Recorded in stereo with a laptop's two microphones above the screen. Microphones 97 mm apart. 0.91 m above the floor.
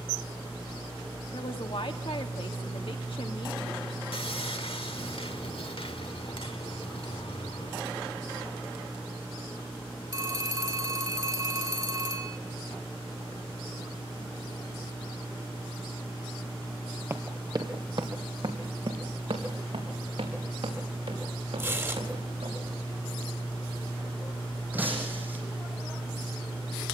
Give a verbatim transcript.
There was a wide fireplace in the big chimney corners.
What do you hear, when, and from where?
1.3 s a woman speaking: 65° left (ahead or behind), 1.8 m
4.1 s sawing: 70° left (ahead or behind), 2.5 m
10.1 s a phone ringing: 45° right (ahead or behind), 2.5 m
17.1 s running footsteps: 25° right (ahead or behind), 1.3 m; by 22.5 s 80° right, 8.5 m
21.6 s tearing paper: 30° right (ahead or behind), 2 m
24.7 s breaking glass: 20° right (ahead or behind), 6.5 m